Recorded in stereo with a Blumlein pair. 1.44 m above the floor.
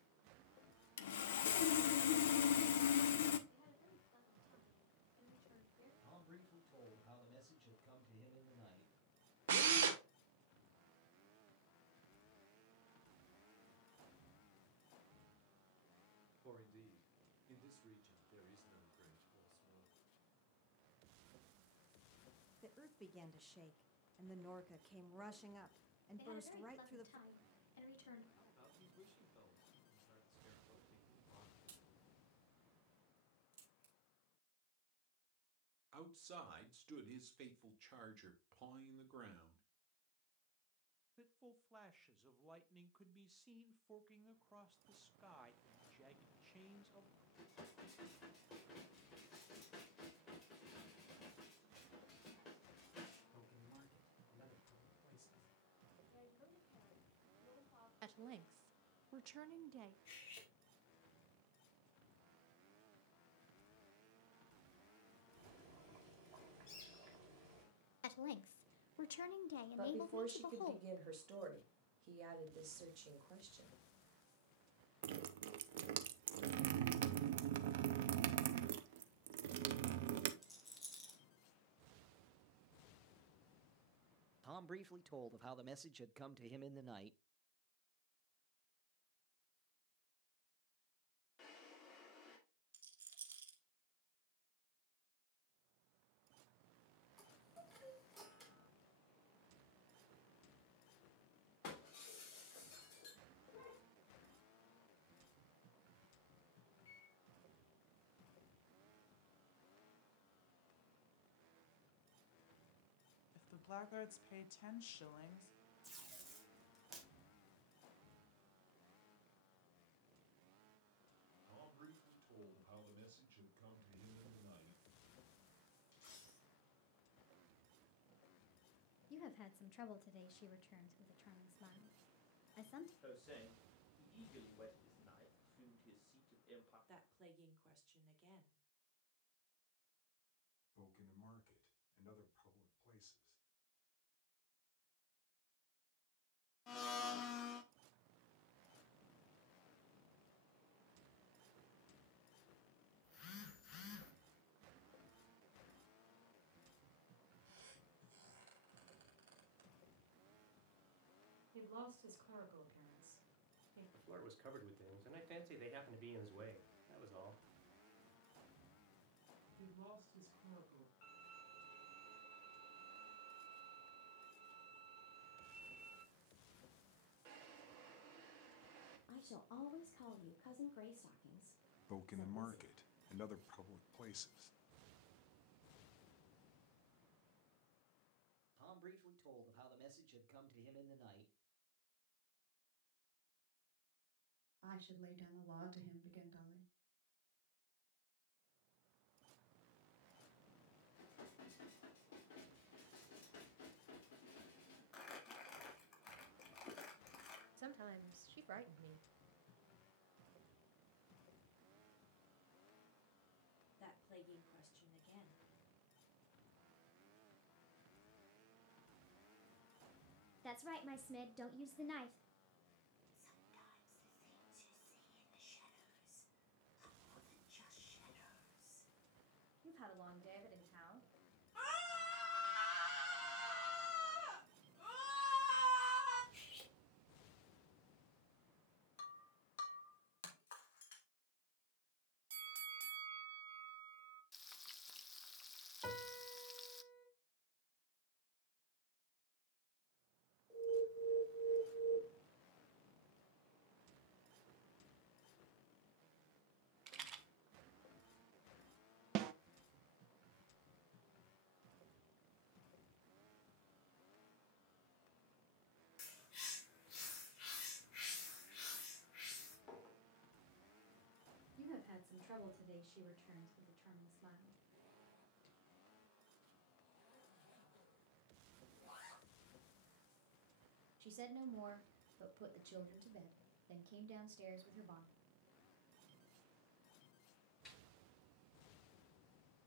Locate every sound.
1.0 s sawing: 60° left, 0.7 m
3.5 s a woman speaking: 55° left, 4.5 m
6.0 s a man speaking: 5° right, 5 m
9.5 s a drill: 60° right, 1.5 m
16.4 s a man speaking: 35° right, 3 m
22.6 s a woman speaking: straight ahead, 1.2 m
26.2 s a woman speaking: 60° left, 1.6 m
28.4 s a man speaking: 25° left, 7 m
31.7 s a crack: 55° right, 3.5 m
35.9 s a man speaking: 35° right, 2.5 m
41.2 s a man speaking: 10° right, 1.5 m
47.4 s dishes clattering: 20° left, 4 m
53.3 s a man speaking: 25° left, 6 m
56.1 s a woman speaking: 20° left, 4.5 m
58.0 s a woman speaking: 40° right, 0.8 m
60.0 s cutlery clinking: 50° left, 2.5 m
65.3 s boiling: 35° right, 3.5 m
66.7 s a bird: 45° left, 7 m
68.0 s a woman speaking: 60° left, 0.6 m
69.8 s a woman speaking: 35° right, 2.5 m
75.0 s dripping: 55° right, 0.7 m
80.4 s a rattle: 10° left, 2 m
84.4 s a man speaking: 15° right, 0.5 m
91.4 s a drawer: 30° left, 2 m
92.7 s a rattle: 65° right, 1.2 m
97.2 s a chime: 5° right, 2.5 m
101.6 s breaking glass: 45° left, 3 m
106.8 s a microwave: 60° left, 2.5 m
113.3 s a woman speaking: 50° left, 0.9 m
115.8 s tape being pulled: 5° right, 3 m
121.5 s a man speaking: 55° right, 3.5 m
125.9 s a dropped coin: 50° left, 3.5 m
129.1 s a woman speaking: 35° left, 1.2 m
133.0 s a man speaking: 15° left, 3 m
136.9 s a woman speaking: 25° right, 3 m
140.8 s a man speaking: 50° left, 4.5 m
146.7 s a blender: 30° left, 1.0 m
153.0 s a phone buzzing: 35° left, 1.6 m
157.4 s a squeak: 60° right, 2.5 m
161.5 s a woman speaking: 60° right, 2.5 m
163.9 s a man speaking: 35° right, 2.5 m
169.6 s a woman speaking: 65° right, 3.5 m
171.0 s a violin: 35° left, 5 m
177.2 s a drawer: 45° right, 1.7 m
179.1 s a woman speaking: 55° left, 1.1 m
181.9 s a man speaking: 35° left, 0.7 m
188.6 s a man speaking: 45° right, 2.5 m
194.6 s a woman speaking: 65° right, 3.5 m
201.0 s dishes clattering: 55° left, 3 m
204.9 s crumpling: 25° left, 2 m
207.6 s a woman speaking: 60° right, 0.8 m
213.8 s a woman speaking: 40° left, 6.5 m
220.4 s a woman speaking: straight ahead, 1.1 m
223.1 s whispering: 20° left, 1.5 m
229.6 s a woman speaking: 25° right, 2.5 m
231.6 s a scream: 25° left, 4.5 m
236.3 s cutlery clinking: 10° left, 3 m
239.0 s breaking glass: 60° left, 1.7 m
242.3 s a bell: 60° right, 1.1 m
244.3 s frying: 10° left, 0.6 m
245.8 s a piano: 10° right, 3 m
250.5 s an alarm: 20° right, 4.5 m
256.9 s a rattle: 25° right, 1.0 m
259.1 s a snare drum: 40° right, 0.6 m
266.0 s a bird: 35° left, 3 m
269.7 s a clink: 25° left, 2.5 m
271.6 s a woman speaking: 15° right, 3.5 m
274.7 s a zipper: 40° left, 5 m
281.0 s a woman speaking: 55° right, 2 m
287.6 s a snare drum: 15° left, 7 m